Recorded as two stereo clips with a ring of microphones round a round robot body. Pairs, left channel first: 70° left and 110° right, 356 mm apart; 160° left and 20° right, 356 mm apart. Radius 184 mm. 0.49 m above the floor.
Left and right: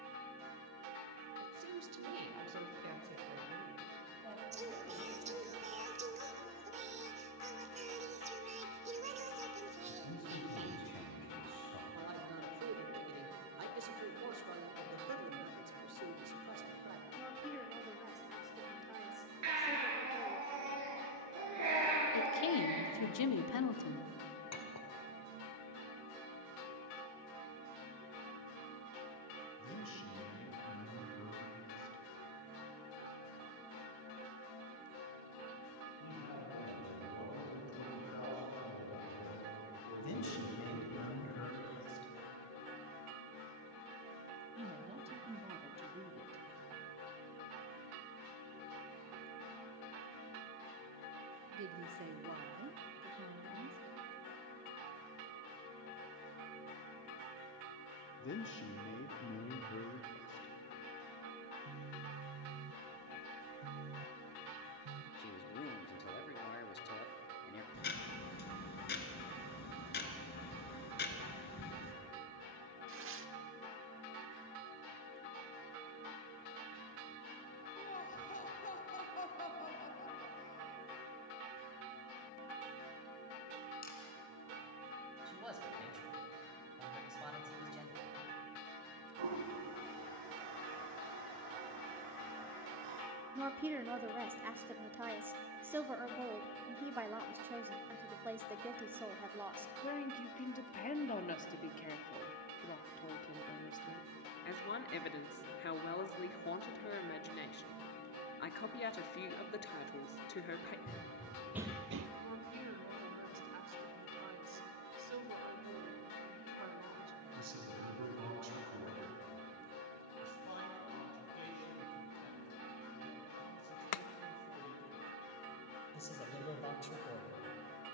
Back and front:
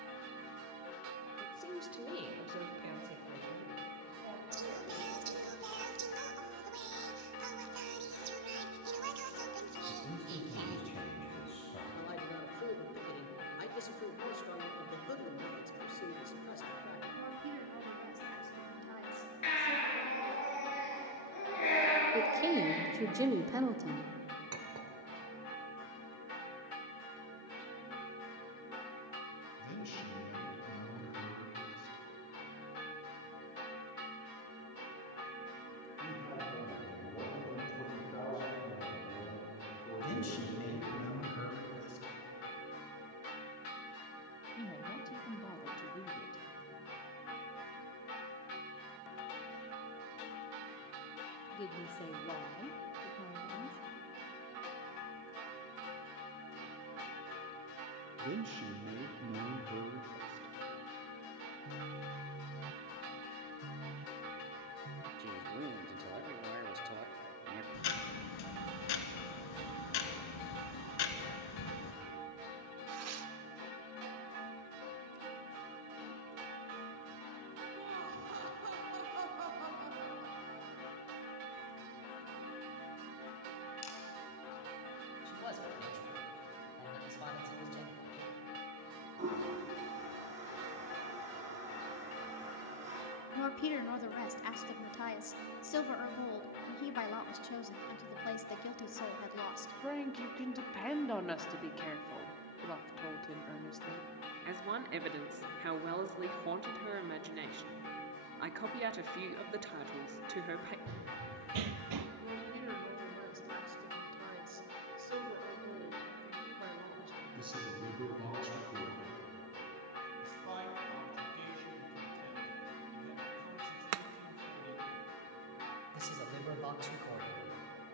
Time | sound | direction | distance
1.4 | a woman speaking | 130° right | 1.8 m
4.5 | singing | 45° right | 1.1 m
9.9 | a man speaking | 85° left | 2.5 m
11.9 | a man speaking | 150° right | 1.9 m
17.1 | a woman speaking | 25° right | 1.7 m
19.4 | a baby crying | 160° right | 8 m
22.1 | a woman speaking | 55° left | 1.2 m
24.5 | a clink | 25° left | 1.6 m
29.6 | a man speaking | 120° left | 3 m
36.0 | a man speaking | 80° left | 8 m
40.0 | a man speaking | 110° left | 2.5 m
44.6 | a woman speaking | 145° right | 1.1 m
51.5 | a woman speaking | 135° right | 0.9 m
58.2 | a man speaking | 20° left | 1.0 m
61.6 | a phone buzzing | 75° right | 0.5 m
65.2 | a man speaking | 25° left | 1.1 m
67.7 | ticking | 130° left | 1.7 m
72.9 | tearing paper | 60° right | 1.0 m
77.8 | laughter | 10° left | 1.2 m
83.8 | a camera shutter | 135° left | 3.5 m
85.2 | a man speaking | 160° left | 3.5 m
89.2 | a toilet flushing | 95° right | 4.5 m
93.3 | a woman speaking | 165° left | 1.0 m
99.8 | a woman speaking | 70° left | 0.9 m
104.5 | a woman speaking | 20° left | 1.0 m
110.9 | running footsteps | straight ahead | 1.9 m
112.2 | a woman speaking | 75° right | 1.9 m
117.3 | a man speaking | 100° right | 5 m
120.2 | a man speaking | 20° left | 4 m
123.9 | chopping | 30° left | 0.5 m
125.9 | a man speaking | 5° right | 2.5 m